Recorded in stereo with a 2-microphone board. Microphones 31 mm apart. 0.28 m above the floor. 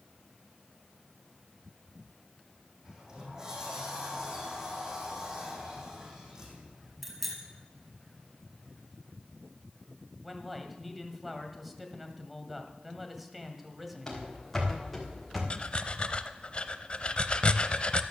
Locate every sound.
2.9 s a sliding door: 20° right (ahead or behind), 4.5 m
7.0 s a bicycle bell: centre (ahead or behind), 4.5 m
10.2 s a man speaking: 5° right (ahead or behind), 1.8 m
14.1 s running footsteps: 15° left (ahead or behind), 5 m; by 15.4 s centre (ahead or behind), 4.5 m
15.5 s breathing: 35° left (ahead or behind), 0.7 m